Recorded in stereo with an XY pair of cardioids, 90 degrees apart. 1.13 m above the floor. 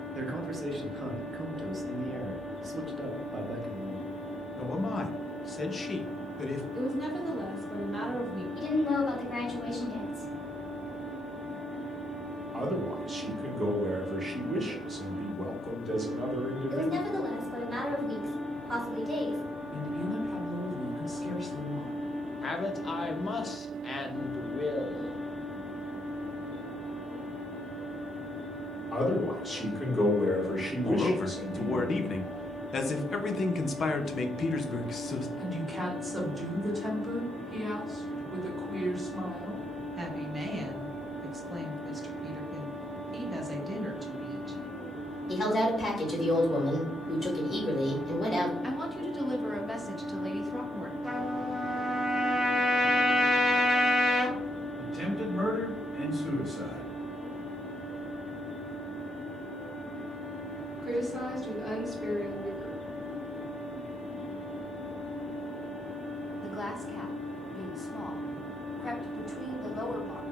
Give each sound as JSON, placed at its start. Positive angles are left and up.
{"t": 0.1, "sound": "a man speaking", "azimuth_deg": -35, "distance_m": 0.7}
{"t": 4.6, "sound": "a man speaking", "azimuth_deg": 30, "distance_m": 0.6}
{"t": 6.7, "sound": "a woman speaking", "azimuth_deg": -25, "distance_m": 0.7}
{"t": 8.6, "sound": "a woman speaking", "azimuth_deg": 35, "distance_m": 1.2}
{"t": 12.5, "sound": "a man speaking", "azimuth_deg": -35, "distance_m": 0.8}
{"t": 16.7, "sound": "a woman speaking", "azimuth_deg": -15, "distance_m": 1.6}
{"t": 19.7, "sound": "a woman speaking", "azimuth_deg": 30, "distance_m": 1.9}
{"t": 22.4, "sound": "a man speaking", "azimuth_deg": 30, "distance_m": 0.6}
{"t": 28.9, "sound": "a man speaking", "azimuth_deg": 10, "distance_m": 1.4}
{"t": 30.8, "sound": "a man speaking", "azimuth_deg": 45, "distance_m": 0.5}
{"t": 35.4, "sound": "a woman speaking", "azimuth_deg": -20, "distance_m": 1.3}
{"t": 40.0, "sound": "a woman speaking", "azimuth_deg": -30, "distance_m": 0.8}
{"t": 45.3, "sound": "a woman speaking", "azimuth_deg": 20, "distance_m": 1.5}
{"t": 48.6, "sound": "a woman speaking", "azimuth_deg": -5, "distance_m": 0.7}
{"t": 51.0, "sound": "a trumpet", "azimuth_deg": -10, "distance_m": 1.0}
{"t": 54.8, "sound": "a man speaking", "azimuth_deg": -15, "distance_m": 1.2}
{"t": 60.8, "sound": "a woman speaking", "azimuth_deg": -5, "distance_m": 1.4}
{"t": 66.4, "sound": "a woman speaking", "azimuth_deg": 15, "distance_m": 2.0}